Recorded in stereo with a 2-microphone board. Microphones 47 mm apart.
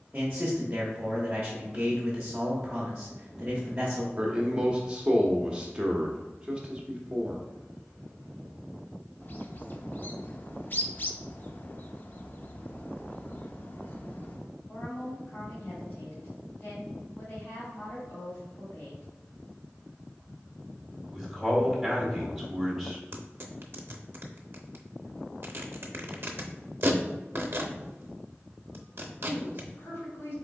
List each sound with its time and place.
0.1 s a man speaking: 25° right (ahead or behind), 0.9 m
4.2 s a man speaking: 20° right (ahead or behind), 0.7 m
9.2 s a bird: 40° left (ahead or behind), 0.5 m
14.7 s a woman speaking: 45° left (ahead or behind), 1.5 m
21.1 s a man speaking: centre (ahead or behind), 2 m
23.1 s tearing paper: 50° right (ahead or behind), 0.7 m
29.2 s a woman speaking: 60° left (ahead or behind), 2 m